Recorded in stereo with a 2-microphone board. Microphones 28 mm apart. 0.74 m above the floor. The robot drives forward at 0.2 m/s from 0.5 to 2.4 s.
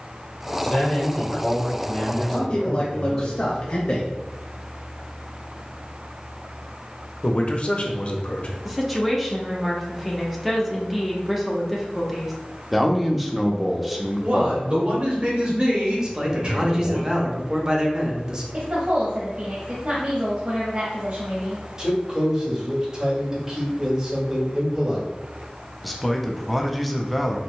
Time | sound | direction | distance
0.6 | a man speaking | 35° left (ahead or behind) | 1.7 m
2.3 | a man speaking | 40° left (ahead or behind) | 0.9 m
7.2 | a man speaking | 45° left (ahead or behind) | 0.6 m
8.7 | a woman speaking | centre (ahead or behind) | 0.9 m
12.7 | a man speaking | centre (ahead or behind) | 0.6 m
14.2 | a man speaking | 35° right (ahead or behind) | 2.0 m
16.0 | a man speaking | 25° right (ahead or behind) | 0.8 m
18.5 | a woman speaking | 50° right (ahead or behind) | 0.8 m
21.8 | a man speaking | 20° right (ahead or behind) | 1.4 m
25.8 | a man speaking | centre (ahead or behind) | 0.5 m